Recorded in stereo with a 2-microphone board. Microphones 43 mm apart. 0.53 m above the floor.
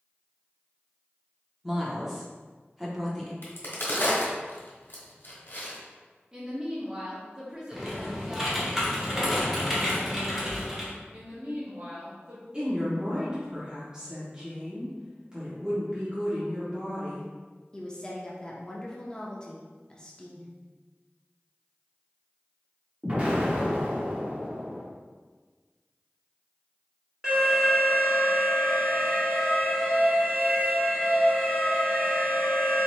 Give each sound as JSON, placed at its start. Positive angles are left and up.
{"t": 1.6, "sound": "a woman speaking", "side_deg": -10, "distance_m": 1.0}
{"t": 3.4, "sound": "a crack", "side_deg": 60, "distance_m": 1.5}
{"t": 6.3, "sound": "a woman speaking", "side_deg": -20, "distance_m": 0.8}
{"t": 7.7, "sound": "typing on a keyboard", "side_deg": -10, "distance_m": 1.1}
{"t": 11.1, "sound": "a woman speaking", "side_deg": -40, "distance_m": 1.9}
{"t": 12.5, "sound": "a woman speaking", "side_deg": -20, "distance_m": 1.0}
{"t": 17.7, "sound": "a woman speaking", "side_deg": 20, "distance_m": 0.6}
{"t": 23.0, "sound": "an explosion", "side_deg": -35, "distance_m": 1.1}
{"t": 27.2, "sound": "an alarm", "side_deg": -15, "distance_m": 1.7}